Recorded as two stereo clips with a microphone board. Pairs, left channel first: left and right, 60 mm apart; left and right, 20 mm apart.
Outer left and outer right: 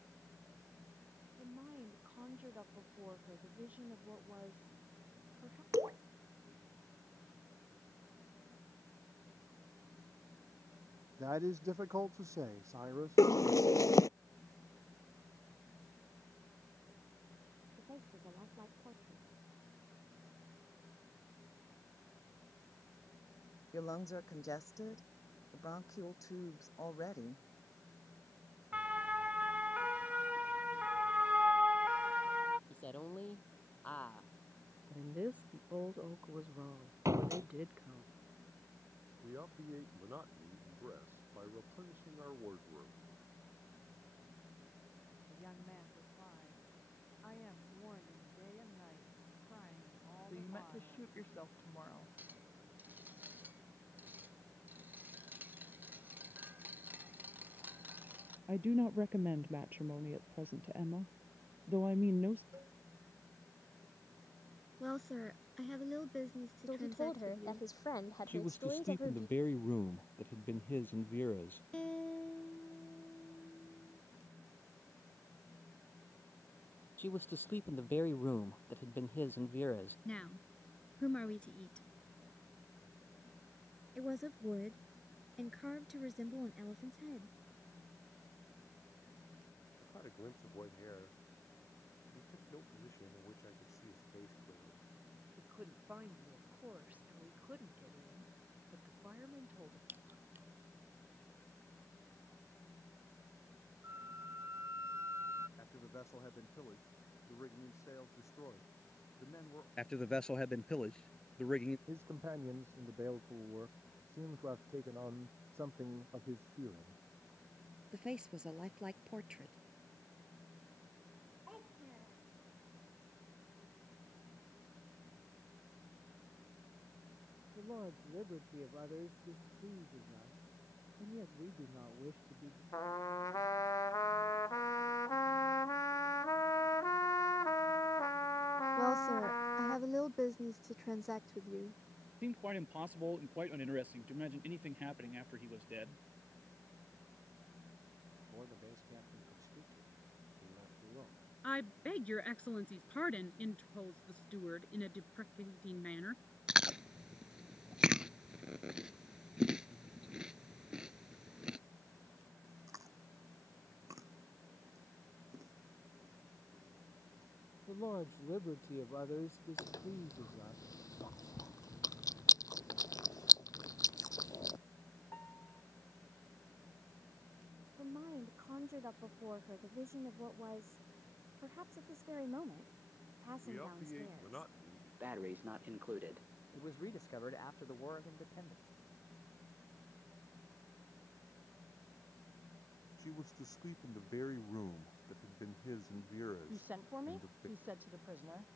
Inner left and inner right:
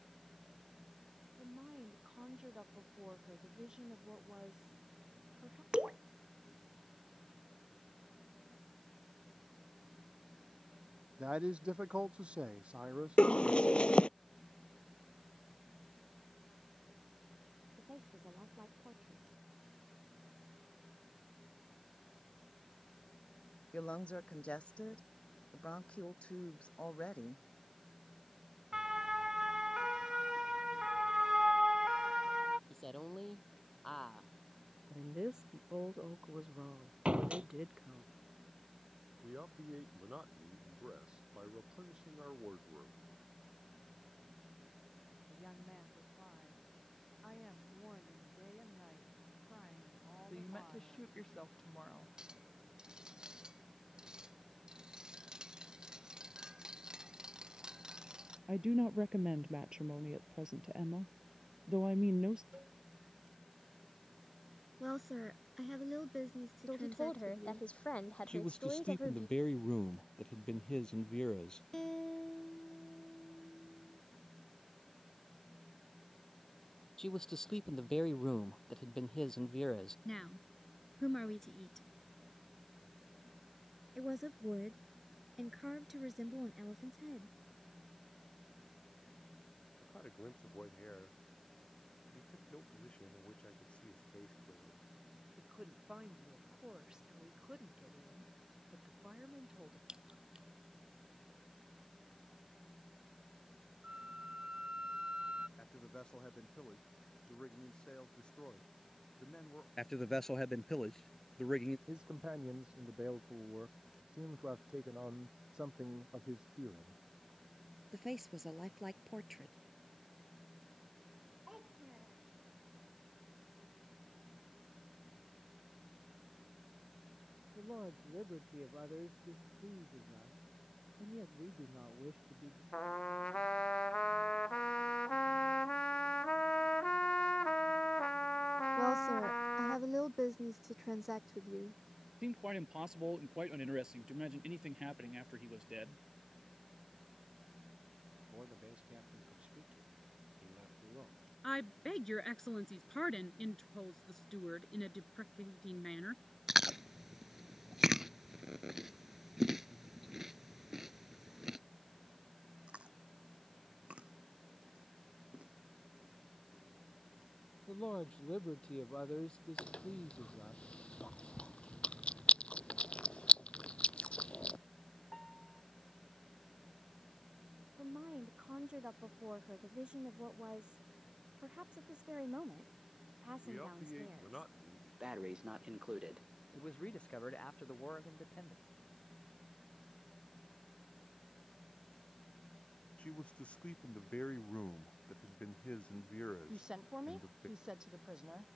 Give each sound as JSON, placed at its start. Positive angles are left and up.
{"t": 1.4, "sound": "a woman speaking", "side_deg": -25}
{"t": 5.7, "sound": "dripping", "side_deg": -60}
{"t": 11.2, "sound": "a man speaking", "side_deg": -55}
{"t": 13.2, "sound": "a bird", "side_deg": 65}
{"t": 17.8, "sound": "a woman speaking", "side_deg": -40}
{"t": 23.7, "sound": "a woman speaking", "side_deg": 60}
{"t": 28.7, "sound": "a siren", "side_deg": -20}
{"t": 32.7, "sound": "a woman speaking", "side_deg": 25}
{"t": 34.9, "sound": "a woman speaking", "side_deg": -25}
{"t": 37.0, "sound": "a door slam", "side_deg": -55}
{"t": 39.2, "sound": "a man speaking", "side_deg": -35}
{"t": 45.3, "sound": "a woman speaking", "side_deg": 10}
{"t": 50.3, "sound": "a woman speaking", "side_deg": 30}
{"t": 52.2, "sound": "a clink", "side_deg": -30}
{"t": 58.5, "sound": "a woman speaking", "side_deg": -30}
{"t": 62.5, "sound": "a cowbell", "side_deg": -55}
{"t": 64.8, "sound": "a woman speaking", "side_deg": 0}
{"t": 66.7, "sound": "a woman speaking", "side_deg": 70}
{"t": 68.3, "sound": "a man speaking", "side_deg": 35}
{"t": 71.7, "sound": "a guitar", "side_deg": 15}
{"t": 77.0, "sound": "a man speaking", "side_deg": 30}
{"t": 80.0, "sound": "a woman speaking", "side_deg": 15}
{"t": 84.0, "sound": "a woman speaking", "side_deg": 0}
{"t": 89.8, "sound": "a man speaking", "side_deg": 55}
{"t": 95.4, "sound": "a woman speaking", "side_deg": -25}
{"t": 99.9, "sound": "a crack", "side_deg": -35}
{"t": 103.8, "sound": "a flute", "side_deg": -45}
{"t": 105.6, "sound": "a man speaking", "side_deg": 50}
{"t": 109.8, "sound": "a man speaking", "side_deg": 15}
{"t": 111.9, "sound": "a man speaking", "side_deg": -40}
{"t": 117.9, "sound": "a woman speaking", "side_deg": -15}
{"t": 121.5, "sound": "a child speaking", "side_deg": -15}
{"t": 127.5, "sound": "a man speaking", "side_deg": -40}
{"t": 132.7, "sound": "a trumpet", "side_deg": 55}
{"t": 138.8, "sound": "a woman speaking", "side_deg": 0}
{"t": 142.2, "sound": "a man speaking", "side_deg": -25}
{"t": 148.2, "sound": "a man speaking", "side_deg": -60}
{"t": 151.4, "sound": "a woman speaking", "side_deg": 20}
{"t": 156.5, "sound": "chewing", "side_deg": -15}
{"t": 162.7, "sound": "chewing", "side_deg": -60}
{"t": 167.7, "sound": "a man speaking", "side_deg": 45}
{"t": 169.6, "sound": "chewing", "side_deg": 70}
{"t": 175.1, "sound": "a piano", "side_deg": 30}
{"t": 177.8, "sound": "a woman speaking", "side_deg": -45}
{"t": 183.4, "sound": "a man speaking", "side_deg": 10}
{"t": 185.0, "sound": "breathing", "side_deg": -30}
{"t": 186.5, "sound": "a man speaking", "side_deg": 70}
{"t": 193.0, "sound": "a man speaking", "side_deg": 80}
{"t": 196.5, "sound": "a woman speaking", "side_deg": -30}